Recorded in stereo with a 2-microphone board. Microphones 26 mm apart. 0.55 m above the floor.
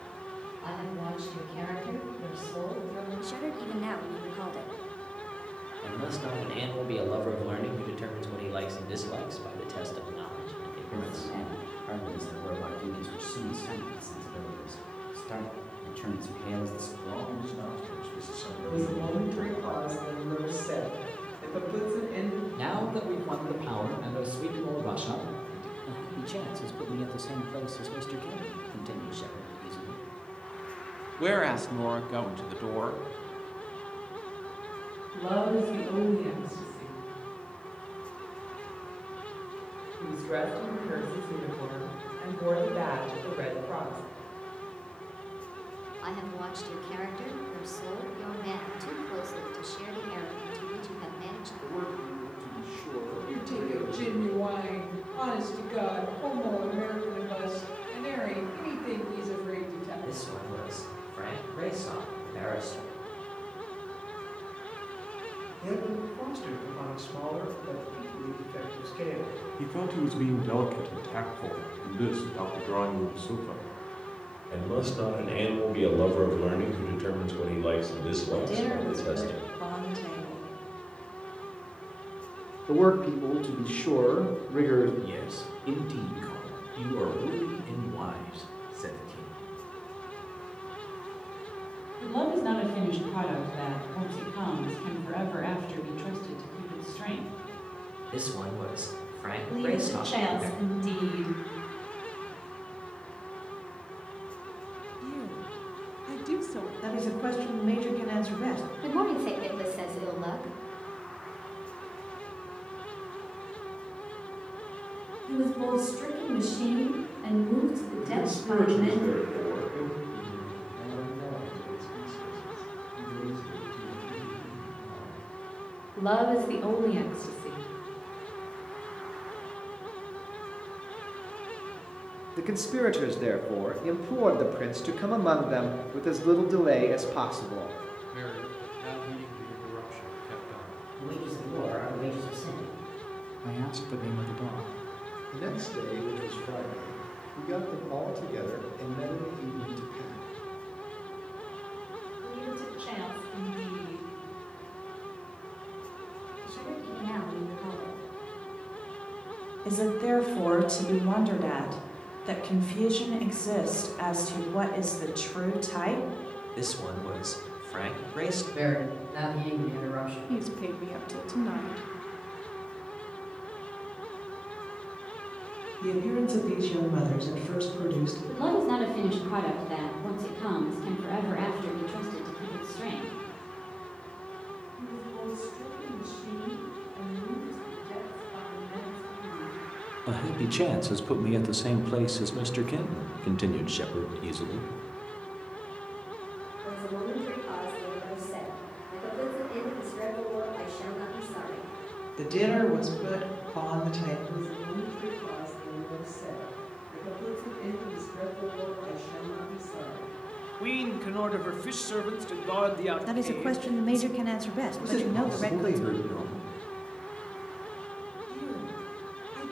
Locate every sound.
0.6 s a woman speaking: 35° right (ahead or behind), 4.5 m
3.2 s a woman speaking: 5° right (ahead or behind), 0.9 m
5.8 s a man speaking: 20° right (ahead or behind), 1.4 m
10.9 s a man speaking: 55° left (ahead or behind), 1.9 m
17.0 s a man speaking: 25° left (ahead or behind), 2.0 m
18.6 s a woman speaking: 55° right (ahead or behind), 3 m
22.6 s a man speaking: 55° right (ahead or behind), 1.7 m
25.9 s a man speaking: 20° left (ahead or behind), 1.0 m
31.2 s a woman speaking: 10° left (ahead or behind), 0.7 m
35.1 s a woman speaking: 60° right (ahead or behind), 3 m
40.0 s a woman speaking: 45° right (ahead or behind), 2.5 m
46.0 s a woman speaking: 5° left (ahead or behind), 1.4 m
51.6 s a man speaking: 20° right (ahead or behind), 1.9 m
53.2 s a woman speaking: 10° left (ahead or behind), 3.5 m
60.0 s a man speaking: 5° left (ahead or behind), 2.0 m
65.6 s a man speaking: 10° right (ahead or behind), 3 m
69.6 s a man speaking: 45° left (ahead or behind), 0.8 m
74.5 s a man speaking: 20° left (ahead or behind), 2.5 m
78.3 s a woman speaking: 20° left (ahead or behind), 1.4 m
82.7 s a man speaking: 55° left (ahead or behind), 1.0 m
85.0 s a man speaking: 30° right (ahead or behind), 1.5 m
92.0 s a woman speaking: 35° left (ahead or behind), 4 m
98.1 s a man speaking: 55° right (ahead or behind), 1.6 m
99.5 s a woman speaking: 10° left (ahead or behind), 3 m
105.0 s a woman speaking: 15° left (ahead or behind), 0.8 m
106.8 s a woman speaking: 50° left (ahead or behind), 1.5 m
108.8 s a woman speaking: 35° right (ahead or behind), 1.2 m
115.3 s a woman speaking: 30° right (ahead or behind), 4 m
118.0 s a man speaking: 45° right (ahead or behind), 2 m
120.1 s a man speaking: 10° left (ahead or behind), 4 m
126.0 s a woman speaking: 50° left (ahead or behind), 1.2 m
132.4 s a man speaking: 15° right (ahead or behind), 0.6 m
138.1 s a man speaking: 20° right (ahead or behind), 1.4 m
141.0 s a man speaking: 30° right (ahead or behind), 3 m
143.4 s a man speaking: 15° left (ahead or behind), 0.8 m
145.3 s a man speaking: 40° left (ahead or behind), 1.4 m
152.2 s a woman speaking: 60° right (ahead or behind), 2 m
156.4 s a woman speaking: 50° left (ahead or behind), 2.5 m
159.7 s a woman speaking: 40° left (ahead or behind), 1.5 m
166.6 s a man speaking: 10° left (ahead or behind), 1.3 m
168.5 s a man speaking: 60° right (ahead or behind), 3 m
170.3 s a woman speaking: 25° left (ahead or behind), 0.9 m
175.8 s a woman speaking: 45° left (ahead or behind), 3 m
178.3 s a woman speaking: 20° left (ahead or behind), 1.4 m
184.8 s a woman speaking: 45° right (ahead or behind), 4 m
190.1 s a man speaking: 5° right (ahead or behind), 0.8 m
196.6 s a woman speaking: 5° right (ahead or behind), 1.8 m
202.2 s a woman speaking: 30° left (ahead or behind), 1.5 m
204.2 s a woman speaking: 30° right (ahead or behind), 4 m
210.6 s a man speaking: 15° left (ahead or behind), 0.7 m
213.1 s a woman speaking: 20° left (ahead or behind), 0.6 m
214.8 s a man speaking: 40° left (ahead or behind), 0.9 m
218.3 s a woman speaking: 5° left (ahead or behind), 1.8 m